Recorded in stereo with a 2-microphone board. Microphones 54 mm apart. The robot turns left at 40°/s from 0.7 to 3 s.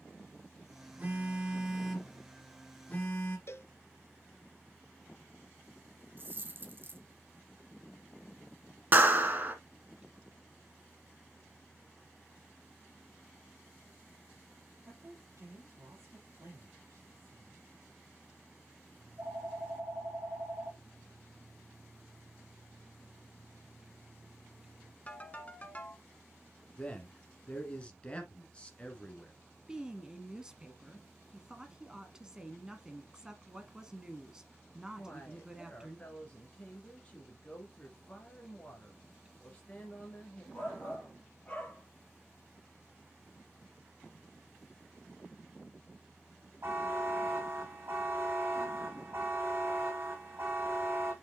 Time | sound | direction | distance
1.0 | a phone buzzing | 145° right | 2 m
3.5 | a cowbell | 55° left (ahead or behind) | 0.5 m
6.2 | a dropped coin | 40° right (ahead or behind) | 0.6 m
8.9 | a clap | 40° right (ahead or behind) | 1.3 m
14.8 | a woman speaking | 65° right (ahead or behind) | 2.5 m
19.0 | a phone ringing | 45° right (ahead or behind) | 1.7 m
25.1 | a ringtone | 30° left (ahead or behind) | 0.9 m
26.8 | a man speaking | 20° left (ahead or behind) | 1.5 m
29.7 | a woman speaking | 15° right (ahead or behind) | 1.1 m
35.0 | a woman speaking | 25° left (ahead or behind) | 2.0 m
40.5 | a shout | 30° left (ahead or behind) | 3.5 m
46.6 | a buzzer | 50° right (ahead or behind) | 3 m